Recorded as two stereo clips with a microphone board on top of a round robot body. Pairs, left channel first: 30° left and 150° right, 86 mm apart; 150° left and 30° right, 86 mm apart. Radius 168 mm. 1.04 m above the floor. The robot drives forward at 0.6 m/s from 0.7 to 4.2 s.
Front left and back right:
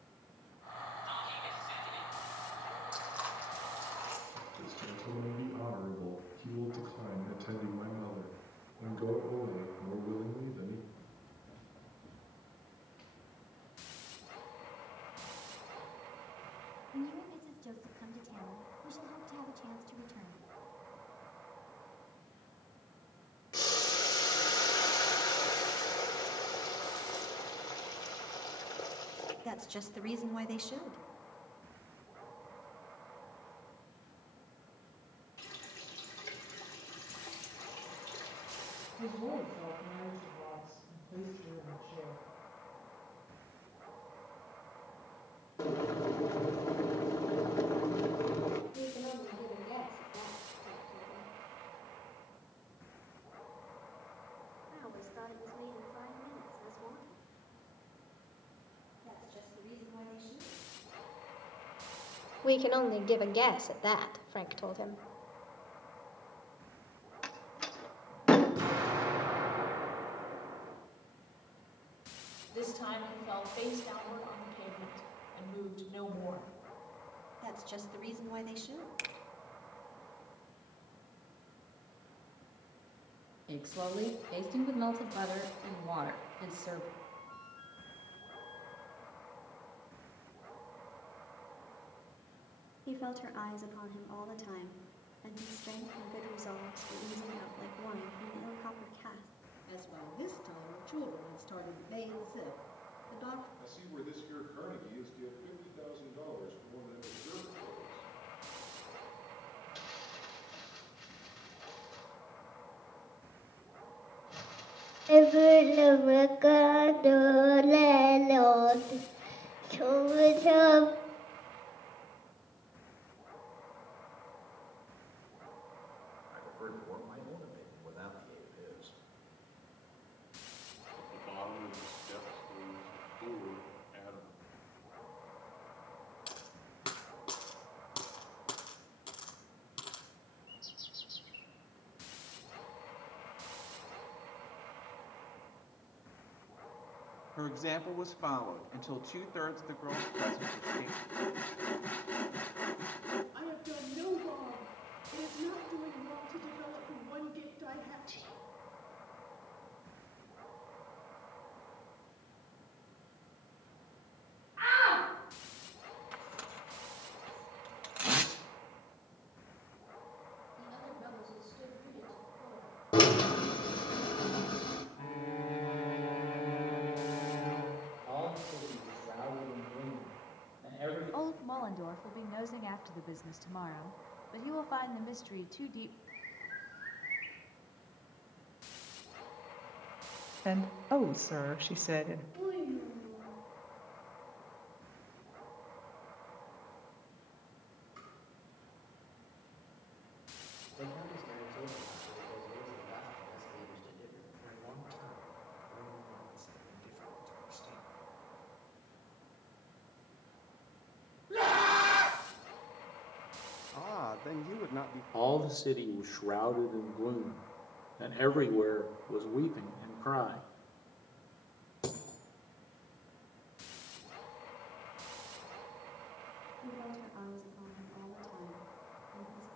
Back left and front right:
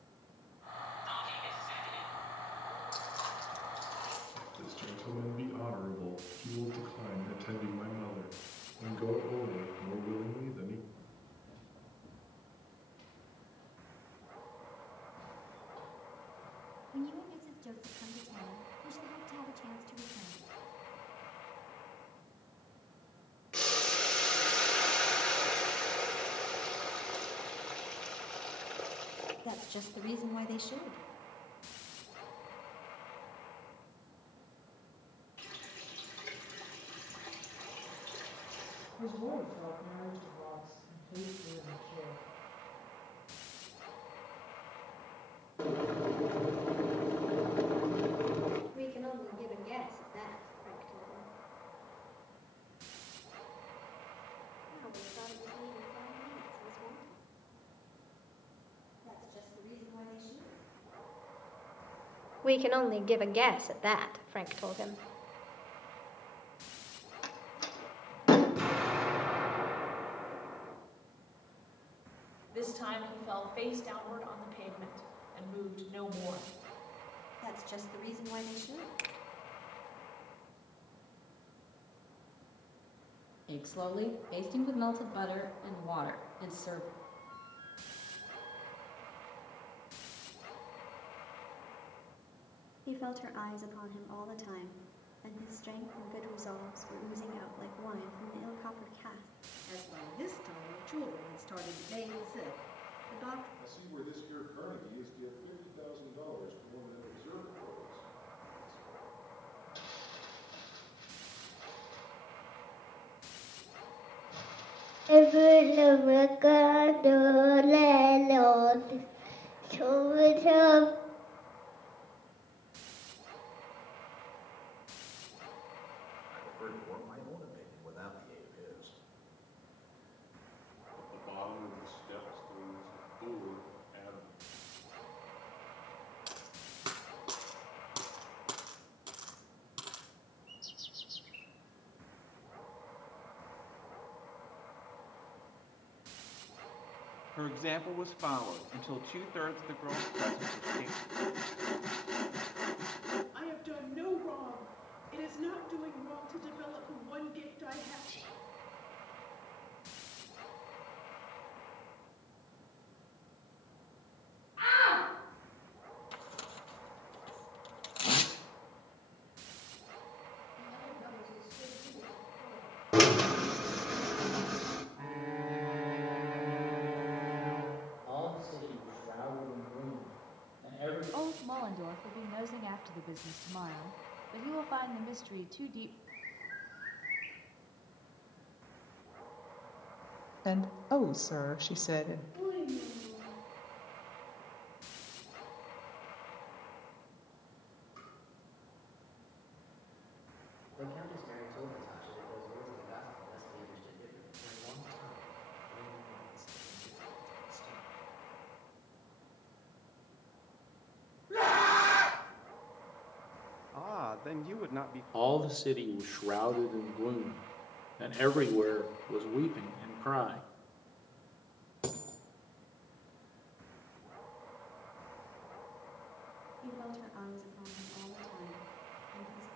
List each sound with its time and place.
1.1 s whispering: 125° right, 5 m; by 2.1 s 130° right, 5.5 m
2.9 s chewing: 135° left, 1.5 m; by 4.9 s 150° left, 2 m
4.3 s a man speaking: 125° right, 6 m
10.9 s running footsteps: 125° left, 5 m; by 16.6 s 135° left, 8.5 m
16.9 s a woman speaking: 110° right, 1.7 m
23.5 s boiling: 75° left, 1.5 m
29.4 s a woman speaking: 130° left, 1.0 m
35.4 s a running tap: 85° left, 1.9 m
39.0 s a woman speaking: 160° left, 7.5 m
45.6 s boiling: 85° left, 1.4 m
48.7 s a woman speaking: 60° left, 4 m
54.7 s a woman speaking: 150° left, 3.5 m
59.0 s a woman speaking: 175° right, 9.5 m
62.4 s a woman speaking: 45° left, 0.9 m
67.2 s a door slam: 110° left, 0.9 m
68.6 s an explosion: 115° right, 3 m
72.5 s a woman speaking: 75° left, 3.5 m
77.4 s a woman speaking: 150° right, 1.9 m
79.0 s a finger snap: 95° right, 1.0 m
83.5 s a woman speaking: straight behind, 1.4 m
87.0 s a flute: 115° left, 6 m
92.9 s a woman speaking: 90° left, 1.9 m
99.7 s a woman speaking: 55° left, 2.5 m
103.6 s a man speaking: 130° left, 8.5 m
109.8 s crumpling: 120° left, 4 m
115.1 s singing: 90° right, 0.7 m
126.3 s a man speaking: 140° right, 5.5 m
131.0 s a man speaking: 105° left, 2.5 m
136.3 s a dropped coin: 10° left, 0.8 m
140.5 s a bird: 60° left, 1.7 m
147.4 s a woman speaking: 85° left, 0.7 m
149.9 s sawing: 80° left, 0.7 m
153.3 s a woman speaking: 115° right, 3.5 m
158.1 s whispering: 85° left, 1.4 m
164.6 s a shout: 155° left, 9.5 m
166.1 s tearing paper: 135° left, 0.5 m
170.6 s a woman speaking: straight behind, 6 m
172.9 s a drill: 60° left, 1.4 m
175.0 s a violin: 45° left, 1.2 m
178.1 s a man speaking: 170° left, 5.5 m
181.1 s a woman speaking: 5° right, 0.8 m
186.1 s a bird: 90° left, 3.5 m
190.4 s a woman speaking: 150° left, 0.9 m
192.3 s a child speaking: 150° right, 2.5 m
198.0 s tapping: 175° right, 7 m
200.8 s a man speaking: 100° left, 4.5 m
204.4 s a man speaking: 155° right, 5 m
211.3 s a scream: 145° right, 3 m
213.7 s a man speaking: 45° left, 0.5 m
215.1 s a man speaking: 70° left, 0.9 m
221.8 s a dropped coin: 75° left, 0.8 m
226.6 s a woman speaking: 120° right, 3 m